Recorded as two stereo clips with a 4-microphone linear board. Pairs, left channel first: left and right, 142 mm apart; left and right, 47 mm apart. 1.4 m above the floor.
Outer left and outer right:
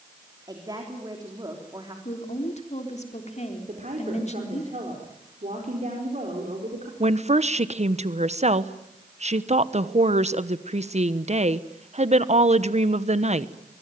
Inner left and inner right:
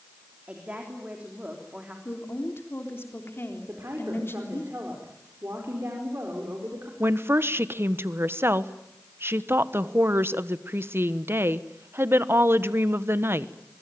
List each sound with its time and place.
0.5 s a woman speaking: 30° right (ahead or behind), 3.5 m
2.0 s a woman speaking: 55° left (ahead or behind), 3.5 m
3.7 s a woman speaking: 55° right (ahead or behind), 5 m
7.0 s a woman speaking: 50° right (ahead or behind), 1.1 m